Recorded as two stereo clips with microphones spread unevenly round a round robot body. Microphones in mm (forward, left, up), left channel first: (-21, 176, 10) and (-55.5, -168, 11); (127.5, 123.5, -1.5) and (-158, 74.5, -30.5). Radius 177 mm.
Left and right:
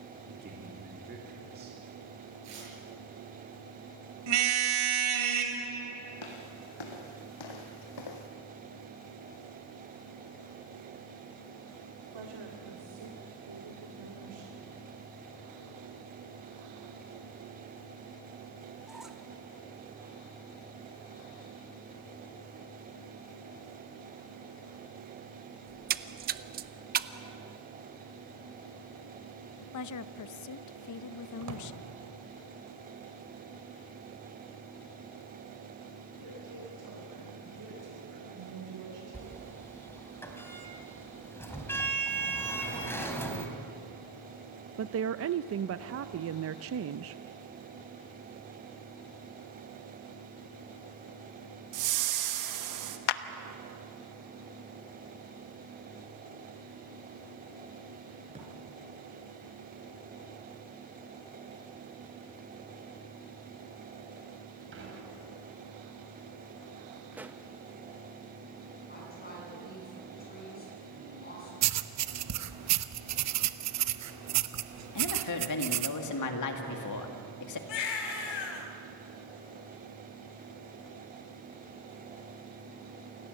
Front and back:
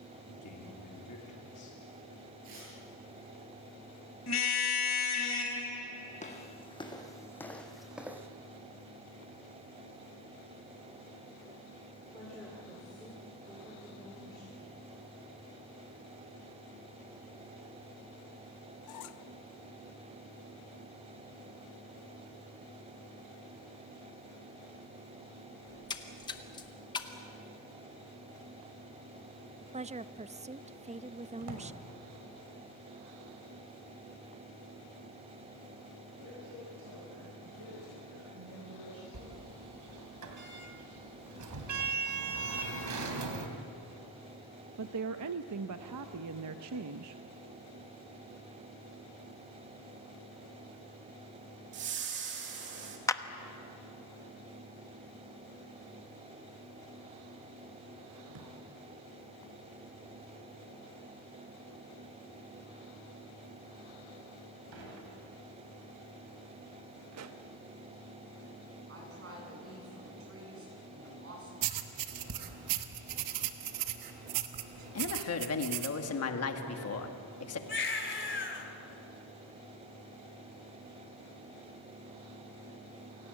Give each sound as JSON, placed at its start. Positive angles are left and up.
{"t": 0.3, "sound": "a man speaking", "azimuth_deg": -30, "distance_m": 2.5}
{"t": 2.4, "sound": "tearing paper", "azimuth_deg": -140, "distance_m": 8.5}
{"t": 4.3, "sound": "a car horn", "azimuth_deg": -45, "distance_m": 3.0}
{"t": 6.2, "sound": "footsteps", "azimuth_deg": 75, "distance_m": 3.0}
{"t": 12.0, "sound": "a woman speaking", "azimuth_deg": -70, "distance_m": 2.0}
{"t": 18.9, "sound": "a squeak", "azimuth_deg": -5, "distance_m": 0.7}
{"t": 25.7, "sound": "a splash", "azimuth_deg": -65, "distance_m": 0.7}
{"t": 29.6, "sound": "a woman speaking", "azimuth_deg": 125, "distance_m": 0.7}
{"t": 31.4, "sound": "a drawer", "azimuth_deg": -135, "distance_m": 2.5}
{"t": 36.2, "sound": "a woman speaking", "azimuth_deg": -135, "distance_m": 9.5}
{"t": 39.1, "sound": "a sliding door", "azimuth_deg": 165, "distance_m": 3.0}
{"t": 44.8, "sound": "a woman speaking", "azimuth_deg": -145, "distance_m": 0.5}
{"t": 51.7, "sound": "a whoosh", "azimuth_deg": -120, "distance_m": 1.7}
{"t": 53.1, "sound": "a clap", "azimuth_deg": 90, "distance_m": 1.1}
{"t": 58.3, "sound": "a drawer", "azimuth_deg": -165, "distance_m": 4.0}
{"t": 64.7, "sound": "dishes clattering", "azimuth_deg": -150, "distance_m": 4.5}
{"t": 67.1, "sound": "a pop", "azimuth_deg": 180, "distance_m": 1.0}
{"t": 68.9, "sound": "a woman speaking", "azimuth_deg": 150, "distance_m": 9.0}
{"t": 71.6, "sound": "writing", "azimuth_deg": -140, "distance_m": 1.0}
{"t": 75.0, "sound": "a woman speaking", "azimuth_deg": 45, "distance_m": 2.0}
{"t": 77.7, "sound": "a baby crying", "azimuth_deg": 60, "distance_m": 3.5}